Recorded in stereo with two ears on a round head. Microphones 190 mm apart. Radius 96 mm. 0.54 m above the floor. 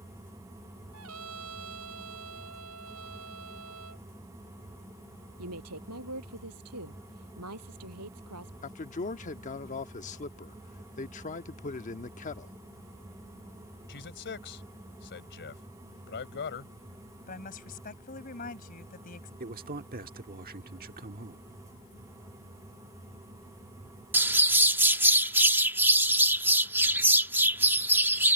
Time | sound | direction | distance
0.9 | a trumpet | 80° right | ?
5.4 | a woman speaking | 80° right | ?
8.6 | a man speaking | 35° left (ahead or behind) | ?
13.9 | a man speaking | 60° left (ahead or behind) | ?
17.3 | a woman speaking | 40° left (ahead or behind) | ?
19.4 | a man speaking | 45° right (ahead or behind) | ?
24.1 | a bird | 10° right (ahead or behind) | ?